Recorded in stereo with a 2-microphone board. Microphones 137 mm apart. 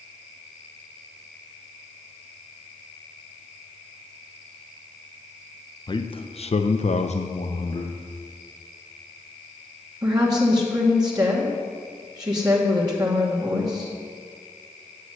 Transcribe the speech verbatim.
Height seven thousand one hundred. Perhaps in the spring instead? She said with a tremor in the voice.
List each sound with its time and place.
5.9 s a man speaking: 35° left (ahead or behind), 0.7 m; by 8.0 s 40° left (ahead or behind), 0.9 m
10.0 s a woman speaking: 30° right (ahead or behind), 1.8 m